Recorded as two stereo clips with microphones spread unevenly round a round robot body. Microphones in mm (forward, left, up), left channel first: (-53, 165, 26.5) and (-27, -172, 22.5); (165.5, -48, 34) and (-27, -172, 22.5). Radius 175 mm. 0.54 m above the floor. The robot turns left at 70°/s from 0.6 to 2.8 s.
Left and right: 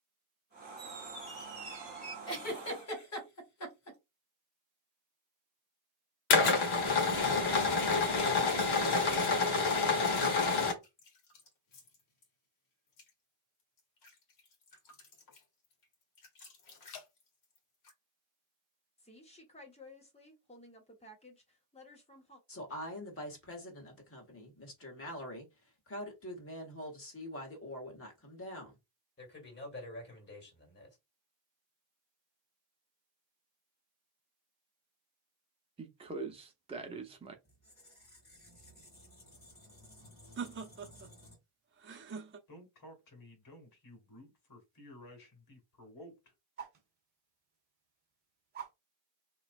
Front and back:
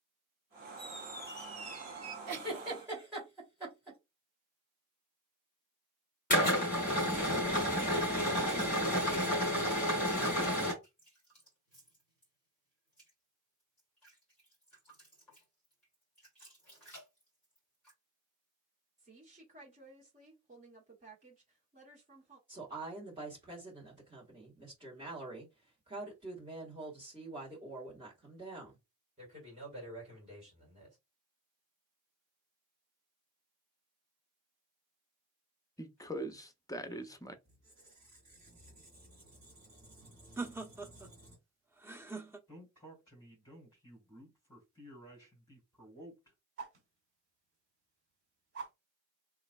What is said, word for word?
See, she cried joyously, holding up a package. Letters from home. So I and the vice president of the company, Mister Mallory, crowded through the manhole to see why the ore would not come down. There could be no better recommendation than this. Because that is my... Don't talk to me, don't, you brute, for fear I should be provoked.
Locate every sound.
0.8 s a squeak: 65° right, 2 m; by 2.2 s 165° right, 2 m
2.3 s a giggle: 170° left, 2 m; by 4.0 s 135° left, 2 m
6.3 s a drill: 95° left, 1.1 m
10.8 s dripping: 120° left, 1.7 m
16.9 s dripping: 115° left, 0.9 m
19.0 s a woman speaking: 160° left, 1.3 m
22.5 s a woman speaking: 140° left, 1.7 m
29.2 s a man speaking: 150° left, 2 m
35.8 s a man speaking: 35° right, 0.7 m
37.5 s a squeak: 160° left, 1.9 m
40.4 s laughter: 80° right, 1.0 m
42.5 s a man speaking: 110° left, 1.9 m
46.6 s a whoosh: 145° right, 1.7 m